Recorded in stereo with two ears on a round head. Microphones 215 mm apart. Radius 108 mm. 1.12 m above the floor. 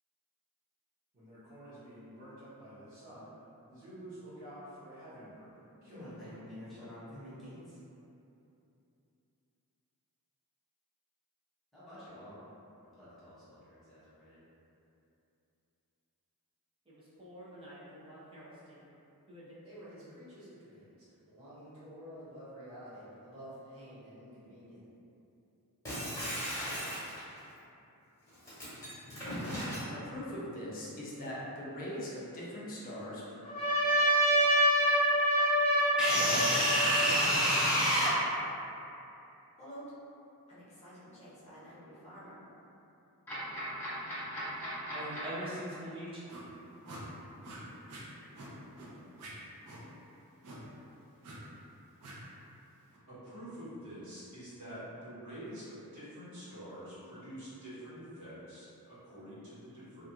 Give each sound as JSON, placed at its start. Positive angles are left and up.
{"t": 1.1, "sound": "a man speaking", "side_deg": -35, "distance_m": 0.8}
{"t": 5.8, "sound": "a man speaking", "side_deg": 0, "distance_m": 0.9}
{"t": 11.7, "sound": "a man speaking", "side_deg": 0, "distance_m": 1.1}
{"t": 16.9, "sound": "a man speaking", "side_deg": -20, "distance_m": 0.5}
{"t": 19.6, "sound": "a man speaking", "side_deg": -55, "distance_m": 1.1}
{"t": 25.9, "sound": "breaking glass", "side_deg": 15, "distance_m": 1.1}
{"t": 29.9, "sound": "a man speaking", "side_deg": 35, "distance_m": 0.5}
{"t": 33.4, "sound": "a trumpet", "side_deg": 25, "distance_m": 0.6}
{"t": 36.0, "sound": "a scream", "side_deg": -5, "distance_m": 0.5}
{"t": 39.6, "sound": "a woman speaking", "side_deg": 25, "distance_m": 0.8}
{"t": 43.3, "sound": "ticking", "side_deg": 10, "distance_m": 1.0}
{"t": 44.9, "sound": "a woman speaking", "side_deg": -20, "distance_m": 0.6}
{"t": 46.3, "sound": "a whoosh", "side_deg": -60, "distance_m": 0.5}
{"t": 53.1, "sound": "a man speaking", "side_deg": -75, "distance_m": 1.1}